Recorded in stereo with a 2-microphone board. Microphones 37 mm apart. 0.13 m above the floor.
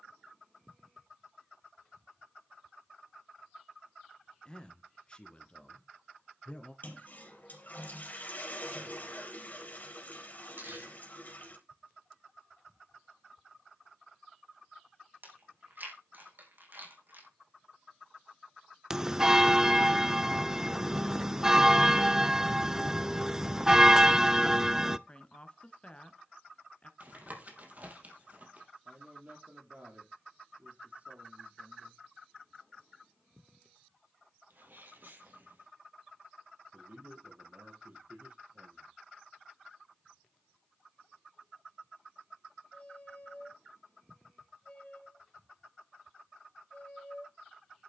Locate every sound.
4.5 s a man speaking: 25° left (ahead or behind), 2.0 m; by 6.7 s 30° left (ahead or behind), 3 m
6.8 s a toilet flushing: 50° left (ahead or behind), 3.5 m
10.6 s crumpling: 70° right (ahead or behind), 6 m
15.2 s chewing: 65° right (ahead or behind), 4.5 m
18.9 s a bell: 15° right (ahead or behind), 0.5 m
25.1 s a woman speaking: 30° left (ahead or behind), 1.4 m
27.0 s tapping: 50° right (ahead or behind), 3.5 m
28.9 s a woman speaking: 50° right (ahead or behind), 4 m
34.5 s a sneeze: 65° right (ahead or behind), 4 m
36.7 s a man speaking: 60° right (ahead or behind), 3.5 m
42.7 s a squeak: 45° left (ahead or behind), 3 m